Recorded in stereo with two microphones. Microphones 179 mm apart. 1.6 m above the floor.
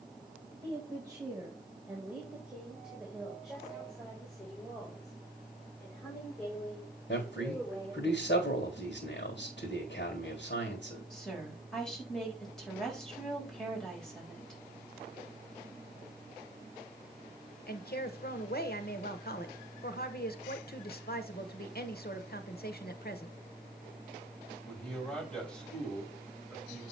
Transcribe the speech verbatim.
Be of good cheer, and lead the king to the hill just outside the city walls. And humming gaily, Humphrey, produce several of these nails to the Academy of Sciences. Sir, I should make a terrestrial paradise of it. And care thrown away, I may well call it, for Harvey is quite too despisable to be any sort of compensation at present. When he arrived at school, a few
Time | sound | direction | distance
0.6 | a woman speaking | 25° right (ahead or behind) | 1.5 m
7.1 | a man speaking | 80° left | 1.4 m
11.1 | a woman speaking | 5° left (ahead or behind) | 4 m
17.7 | a woman speaking | 60° left (ahead or behind) | 1.0 m
24.6 | a man speaking | 5° left (ahead or behind) | 4.5 m